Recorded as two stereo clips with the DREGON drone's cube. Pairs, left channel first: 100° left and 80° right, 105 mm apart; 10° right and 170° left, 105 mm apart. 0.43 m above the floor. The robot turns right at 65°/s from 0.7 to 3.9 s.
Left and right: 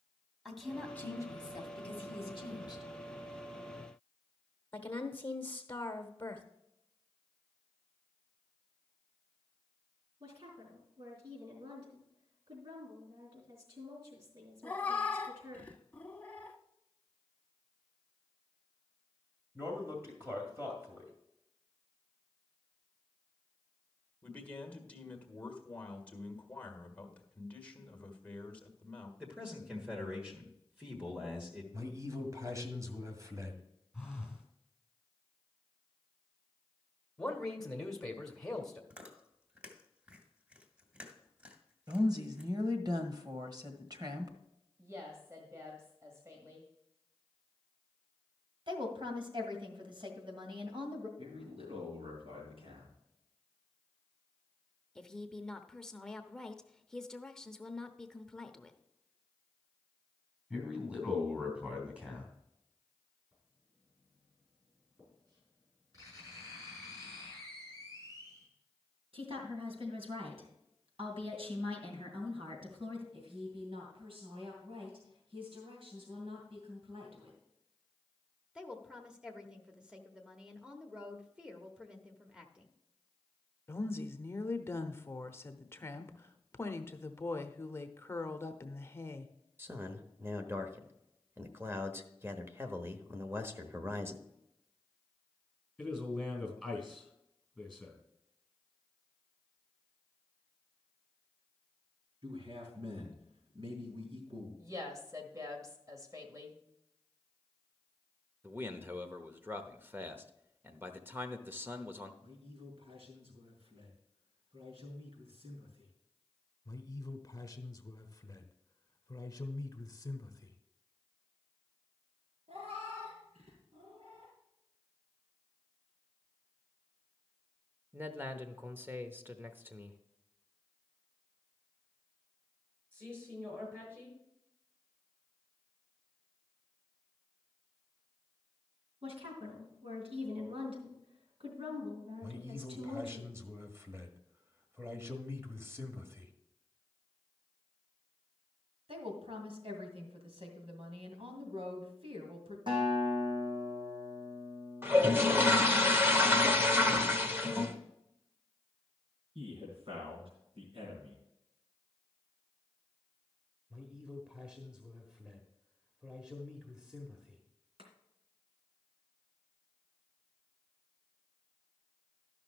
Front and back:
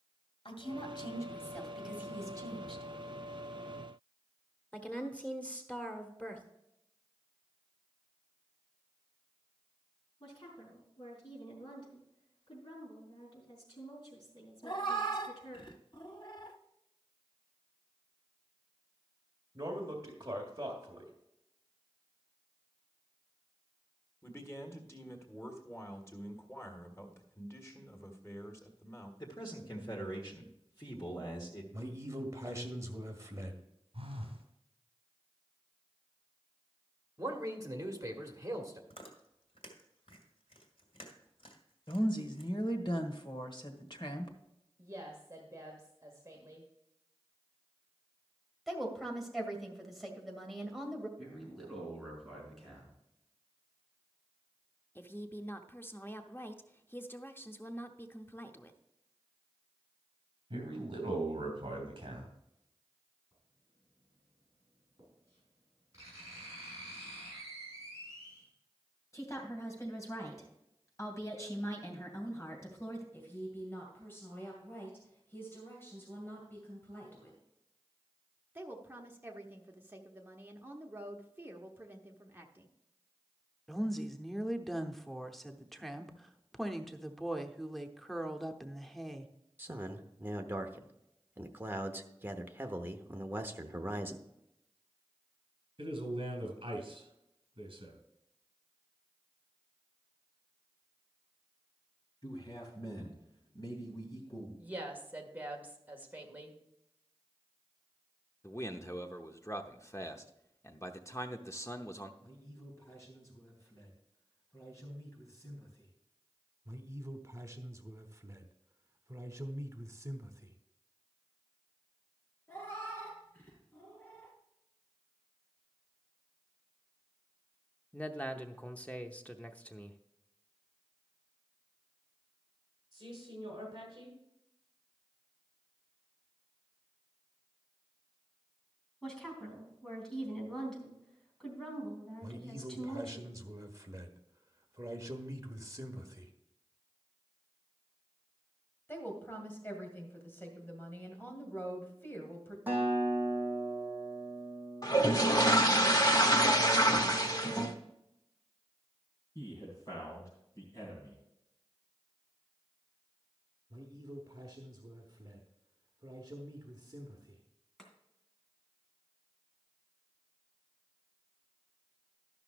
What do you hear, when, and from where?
0.5 s a woman speaking: 10° left, 2 m; by 2.9 s 150° left, 2 m
4.7 s a woman speaking: 55° left, 1.3 m
10.2 s a woman speaking: 60° right, 3.5 m
14.6 s a cat meowing: 25° left, 1.3 m
19.6 s a man speaking: 140° right, 1.9 m
24.2 s a man speaking: 35° left, 1.6 m
29.2 s a man speaking: 15° right, 1.5 m
31.7 s a man speaking: 135° right, 1.7 m
33.9 s a phone buzzing: 165° right, 2.5 m
37.2 s a man speaking: straight behind, 1.5 m
38.9 s chewing: 5° right, 1.8 m
41.9 s a woman speaking: 40° right, 1.5 m
44.8 s a woman speaking: 135° right, 1.5 m
48.7 s a woman speaking: 100° right, 2 m
51.2 s a man speaking: 100° right, 5.5 m
55.0 s a woman speaking: 25° left, 0.8 m
60.5 s a man speaking: 160° right, 3 m
63.3 s writing: 130° right, 5.5 m
69.1 s a woman speaking: 70° right, 3 m
73.1 s a woman speaking: 80° right, 2.5 m
78.5 s a woman speaking: 150° right, 1.2 m
83.7 s a woman speaking: 75° left, 0.8 m
89.6 s a man speaking: 130° right, 1.0 m
95.8 s a man speaking: 165° right, 3.5 m
102.2 s a man speaking: 60° right, 4 m
104.6 s a woman speaking: 125° right, 1.7 m
108.4 s a man speaking: 40° right, 0.8 m
112.2 s a man speaking: 70° right, 4 m
116.7 s a man speaking: 125° left, 1.1 m
122.5 s a cat meowing: 85° right, 4 m
127.9 s a man speaking: 65° right, 0.7 m
132.9 s a man speaking: 145° right, 6 m
139.0 s a woman speaking: 95° right, 4 m
142.2 s a man speaking: 140° right, 1.4 m
148.9 s a woman speaking: 80° right, 2 m
152.7 s a guitar: 120° right, 3 m
154.8 s a toilet flushing: 30° right, 1.2 m
159.3 s a man speaking: 65° right, 3 m
163.7 s a man speaking: 155° right, 1.2 m
167.8 s chopping: 95° right, 2.5 m